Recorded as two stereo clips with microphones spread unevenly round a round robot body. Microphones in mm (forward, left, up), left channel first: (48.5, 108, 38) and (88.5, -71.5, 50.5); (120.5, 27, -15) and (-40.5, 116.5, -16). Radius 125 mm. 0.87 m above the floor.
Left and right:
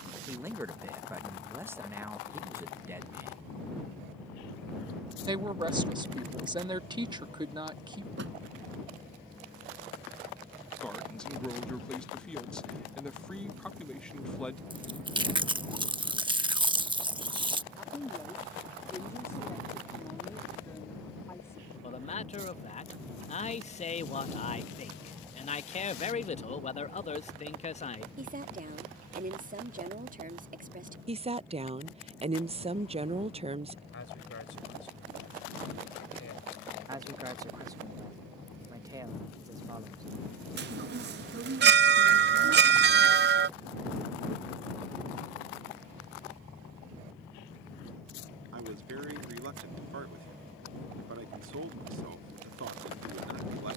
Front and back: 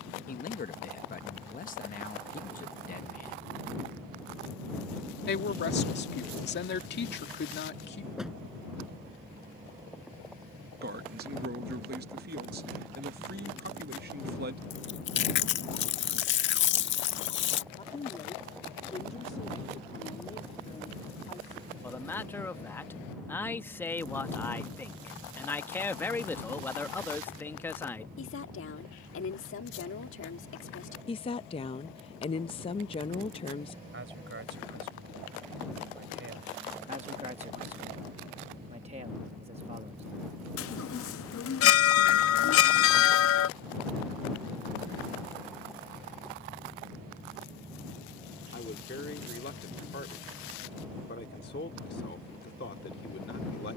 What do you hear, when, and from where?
0.3 s a man speaking: straight ahead
5.3 s a woman speaking: 10° right
8.2 s a door slam: 120° right
10.8 s a man speaking: 175° right
14.7 s chewing: 10° right
17.7 s a woman speaking: 25° left
21.8 s a man speaking: 50° left
28.2 s a woman speaking: 35° right
31.1 s a woman speaking: 50° right
33.9 s a man speaking: 140° left
36.9 s a man speaking: 150° right
40.6 s a chime: 45° right
48.5 s a man speaking: 80° right